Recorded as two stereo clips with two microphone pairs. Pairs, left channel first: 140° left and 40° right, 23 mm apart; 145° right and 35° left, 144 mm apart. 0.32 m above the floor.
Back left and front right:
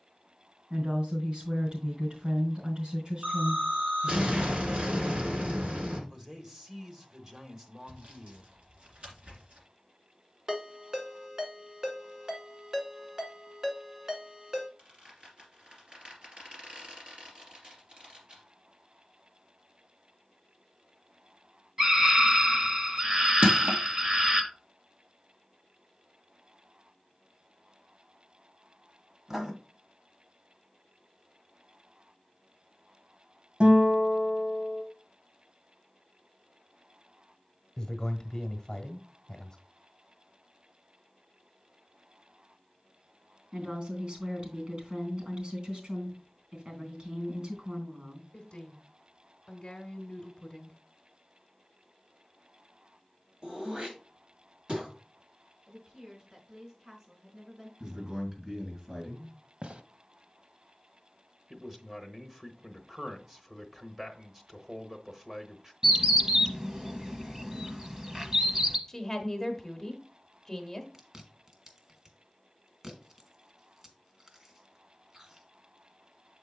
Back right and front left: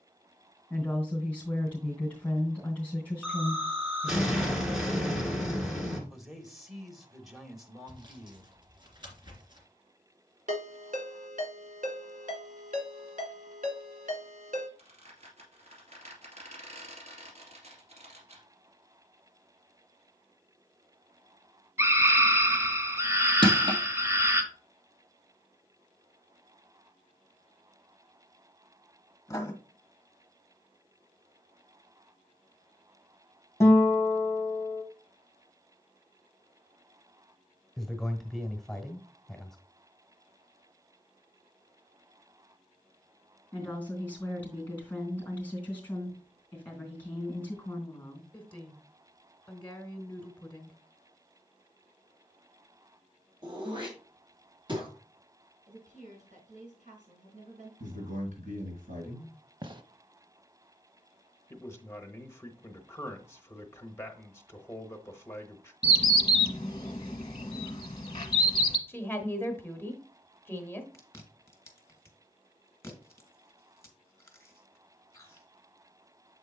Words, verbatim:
And also he sware to be good friend unto Sir Tristram. Jose seized the giant's long beard. Is there going to be any fighting? I asked. And also he sware to be good friend unto Sir Tristram, if ever he came into Cornwall. Fifteen. Hungarian noodle pudding. It appeared that Blaise Castle had never been... Is there going to be any fighting? It was not an infrequent occurrence for the combatants to hold up a flag of truce. She had neither beauty, genius,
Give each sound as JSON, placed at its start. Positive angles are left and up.
{"t": 0.7, "sound": "a woman speaking", "azimuth_deg": -70, "distance_m": 2.5}
{"t": 3.2, "sound": "an explosion", "azimuth_deg": -50, "distance_m": 1.8}
{"t": 6.1, "sound": "a man speaking", "azimuth_deg": -55, "distance_m": 1.1}
{"t": 7.9, "sound": "sawing", "azimuth_deg": -25, "distance_m": 2.0}
{"t": 10.5, "sound": "a ringtone", "azimuth_deg": 25, "distance_m": 1.7}
{"t": 14.8, "sound": "a squeak", "azimuth_deg": -5, "distance_m": 2.5}
{"t": 21.8, "sound": "a scream", "azimuth_deg": -25, "distance_m": 1.4}
{"t": 23.4, "sound": "crushing", "azimuth_deg": -20, "distance_m": 1.8}
{"t": 29.3, "sound": "writing", "azimuth_deg": -90, "distance_m": 1.3}
{"t": 33.6, "sound": "a guitar", "azimuth_deg": -75, "distance_m": 1.6}
{"t": 37.8, "sound": "a man speaking", "azimuth_deg": 130, "distance_m": 1.3}
{"t": 43.5, "sound": "a woman speaking", "azimuth_deg": -70, "distance_m": 3.0}
{"t": 48.3, "sound": "a woman speaking", "azimuth_deg": 160, "distance_m": 1.3}
{"t": 53.4, "sound": "throat clearing", "azimuth_deg": -10, "distance_m": 2.0}
{"t": 55.7, "sound": "a woman speaking", "azimuth_deg": 15, "distance_m": 4.5}
{"t": 57.8, "sound": "a man speaking", "azimuth_deg": 20, "distance_m": 4.5}
{"t": 59.6, "sound": "a gunshot", "azimuth_deg": -15, "distance_m": 0.6}
{"t": 61.5, "sound": "a man speaking", "azimuth_deg": -95, "distance_m": 1.0}
{"t": 65.8, "sound": "a bird", "azimuth_deg": -95, "distance_m": 1.0}
{"t": 68.9, "sound": "a woman speaking", "azimuth_deg": -175, "distance_m": 1.0}
{"t": 70.9, "sound": "chewing", "azimuth_deg": -90, "distance_m": 1.7}